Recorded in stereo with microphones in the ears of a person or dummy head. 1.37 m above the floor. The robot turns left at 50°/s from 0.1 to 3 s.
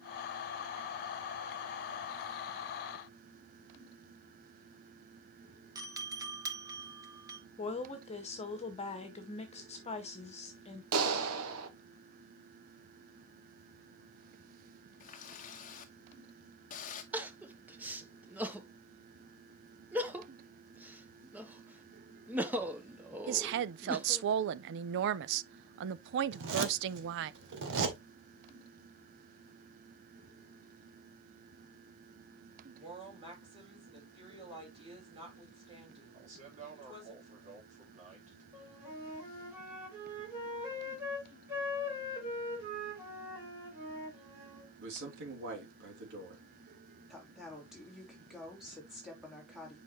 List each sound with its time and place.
5.8 s a doorbell: 25° right (ahead or behind), 1.2 m
7.6 s a woman speaking: 40° left (ahead or behind), 1.6 m
10.9 s a clap: 85° right, 1.3 m
15.0 s a running tap: 50° left (ahead or behind), 0.9 m
17.1 s crying: 15° right (ahead or behind), 0.9 m
23.3 s a woman speaking: 65° right (ahead or behind), 0.6 m
26.3 s a zipper: 65° right (ahead or behind), 1.9 m
32.8 s a woman speaking: 20° right (ahead or behind), 5.5 m
36.1 s a man speaking: 30° right (ahead or behind), 4.5 m
38.5 s a flute: 5° right (ahead or behind), 5.5 m
44.8 s a man speaking: 60° right (ahead or behind), 3.5 m
47.1 s a woman speaking: 5° left (ahead or behind), 3.5 m